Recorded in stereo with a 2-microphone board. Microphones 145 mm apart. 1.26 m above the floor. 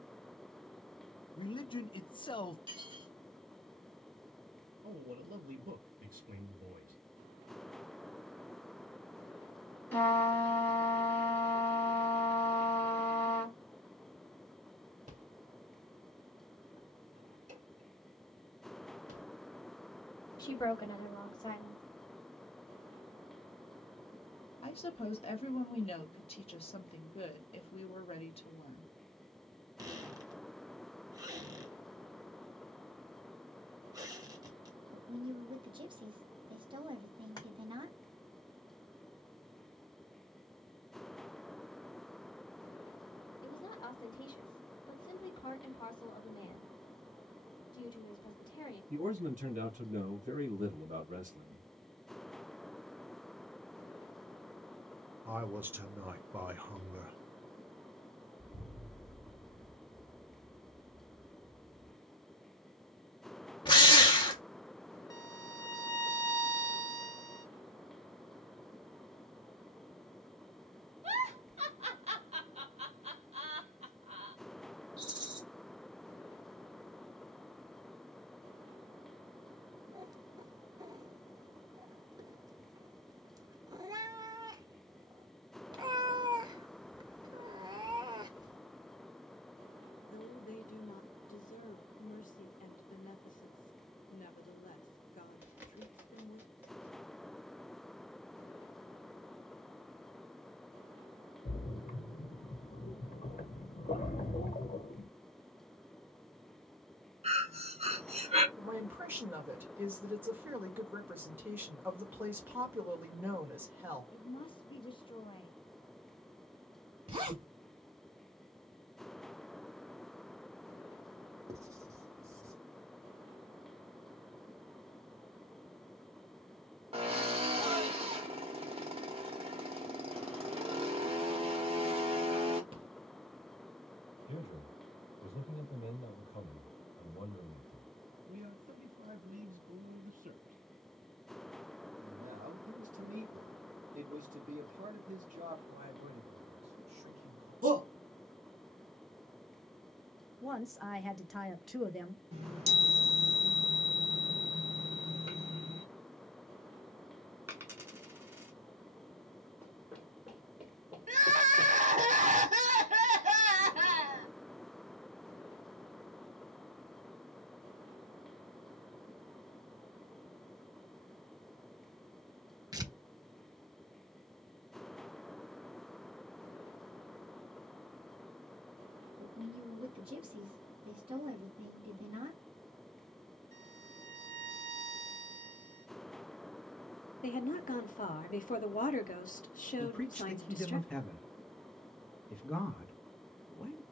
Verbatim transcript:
Religion itself... Oh, what a lovely book, exclaimed the boys. She broke another long silence. I suppose everyone we know could teach us something good if we were ready to learn. When you were with the gypsies, they stole everything, did they not? It was not ostentatious, but simply part and parcel of the man. Due to his Presbyterian... The oarsman turned out to know very little about wrestling. I was tonight by hunger. Though they do not deserve mercy and beneficence, nevertheless, God treats them with... My impression of it is that it's a fairly good representation of the place popularly known as Hell. It must be destroyed. Deirdre was looking at the men that were coming and wondering at them. We are thirty-five leagues below the surface. And now he was to meet one. It was to be a part of his job. Oh, I avoided buildings. Shrinking close. Oh! Once I had to tie up two of them. But when you were with the gypsies, they stole everything, did they not? They had not gone far before the water ghost showed signs of destruction. He preached the kingdom of heaven. If God, why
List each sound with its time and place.
1.4 s a man speaking: 35° left (ahead or behind), 0.5 m
2.7 s dishes clattering: 35° right (ahead or behind), 0.8 m
4.8 s a man speaking: 85° right, 1.9 m
9.9 s a trumpet: 15° left (ahead or behind), 1.3 m
15.1 s a rattle: 60° right (ahead or behind), 1.9 m
20.4 s a woman speaking: 30° left (ahead or behind), 1.3 m
24.6 s a woman speaking: 45° left (ahead or behind), 0.9 m
29.8 s a squeak: 25° right (ahead or behind), 1.1 m
34.9 s a woman speaking: 35° right (ahead or behind), 1.0 m
37.4 s chopping: 30° left (ahead or behind), 1.2 m
43.4 s a woman speaking: 30° left (ahead or behind), 1.2 m
48.9 s a man speaking: 70° right (ahead or behind), 1.2 m
55.2 s a man speaking: 15° right (ahead or behind), 0.6 m
58.4 s an explosion: centre (ahead or behind), 1.3 m
63.6 s a drill: 35° left (ahead or behind), 0.8 m
65.1 s a violin: 25° left (ahead or behind), 0.5 m
71.0 s a giggle: 50° right (ahead or behind), 0.8 m
75.0 s a rattle: 30° right (ahead or behind), 1.6 m
79.9 s a cat meowing: 25° right (ahead or behind), 0.6 m
85.7 s a cat meowing: 30° right (ahead or behind), 0.6 m
90.1 s a woman speaking: 70° left (ahead or behind), 0.9 m
95.4 s a bird: 15° right (ahead or behind), 1.2 m
101.5 s a splash: 75° left (ahead or behind), 0.9 m
107.2 s breathing: 45° right (ahead or behind), 0.8 m
108.6 s a woman speaking: 15° right (ahead or behind), 1.4 m
114.1 s a woman speaking: 35° left (ahead or behind), 0.7 m
117.1 s a zipper: 40° right (ahead or behind), 1.4 m
121.5 s writing: 20° right (ahead or behind), 0.8 m
126.9 s a drill: 45° right (ahead or behind), 1.0 m
132.7 s a rattle: 40° right (ahead or behind), 1.1 m
134.3 s a man speaking: 50° left (ahead or behind), 1.4 m
138.3 s a man speaking: 75° right (ahead or behind), 1.2 m
142.0 s a man speaking: 65° right (ahead or behind), 2 m
145.7 s a man speaking: 50° right (ahead or behind), 2.0 m
147.6 s a shout: 75° right (ahead or behind), 1.6 m
150.4 s a woman speaking: centre (ahead or behind), 0.7 m
152.3 s a chime: 45° right (ahead or behind), 1.4 m
157.5 s a dropped coin: 15° right (ahead or behind), 0.9 m
159.6 s running footsteps: 15° left (ahead or behind), 1.6 m; by 162.1 s 30° right (ahead or behind), 2 m
161.1 s crying: 60° right (ahead or behind), 0.6 m
172.7 s tearing paper: 30° right (ahead or behind), 0.5 m
179.2 s a woman speaking: 40° right (ahead or behind), 1.4 m
183.5 s a violin: 60° right (ahead or behind), 1.9 m
187.2 s a woman speaking: 70° left (ahead or behind), 0.7 m
189.8 s a man speaking: 5° left (ahead or behind), 0.9 m